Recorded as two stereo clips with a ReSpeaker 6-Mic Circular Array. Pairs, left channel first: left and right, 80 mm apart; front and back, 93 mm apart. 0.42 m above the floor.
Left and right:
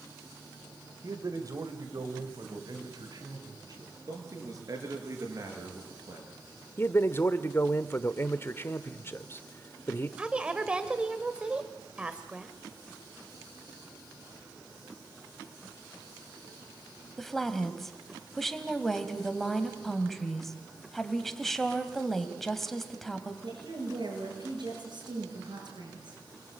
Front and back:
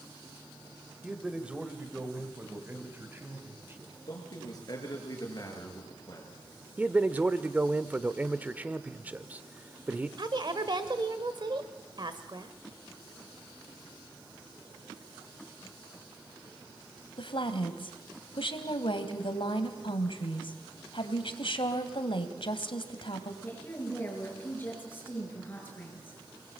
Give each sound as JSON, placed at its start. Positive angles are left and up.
{"t": 1.0, "sound": "a man speaking", "azimuth_deg": -100, "distance_m": 2.0}
{"t": 4.1, "sound": "a man speaking", "azimuth_deg": -45, "distance_m": 5.5}
{"t": 6.8, "sound": "a man speaking", "azimuth_deg": 120, "distance_m": 0.9}
{"t": 10.2, "sound": "a woman speaking", "azimuth_deg": -165, "distance_m": 1.6}
{"t": 17.2, "sound": "a woman speaking", "azimuth_deg": 5, "distance_m": 2.0}
{"t": 23.4, "sound": "a woman speaking", "azimuth_deg": -70, "distance_m": 8.5}